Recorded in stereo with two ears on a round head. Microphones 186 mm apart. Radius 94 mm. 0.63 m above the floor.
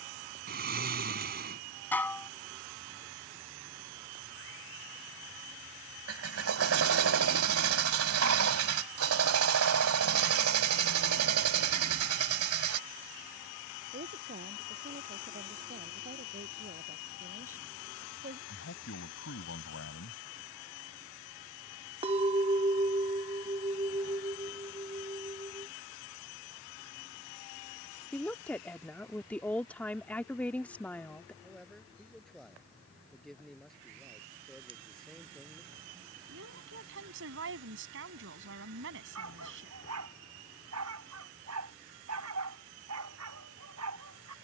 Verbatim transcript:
There is a sound that the cynical could understand without a great deal of explanation. For I hope you'll approve, Uncle Adam. He looked at Edna with the old-time aggravating smile. However, he would try it. Forgive me must be right, for it was the same thing with me. You and your Pennsylvanian scoundrels are a menace on this ship.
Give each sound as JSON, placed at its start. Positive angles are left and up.
{"t": 0.5, "sound": "snoring", "side_deg": -50}
{"t": 1.9, "sound": "dishes clattering", "side_deg": 10}
{"t": 6.1, "sound": "a drill", "side_deg": -80}
{"t": 13.9, "sound": "a woman speaking", "side_deg": -40}
{"t": 18.5, "sound": "a man speaking", "side_deg": 70}
{"t": 22.0, "sound": "a clink", "side_deg": -25}
{"t": 28.1, "sound": "a woman speaking", "side_deg": 5}
{"t": 31.4, "sound": "a man speaking", "side_deg": 0}
{"t": 34.7, "sound": "a finger snap", "side_deg": -25}
{"t": 36.3, "sound": "a woman speaking", "side_deg": -70}
{"t": 39.1, "sound": "a dog barking", "side_deg": -75}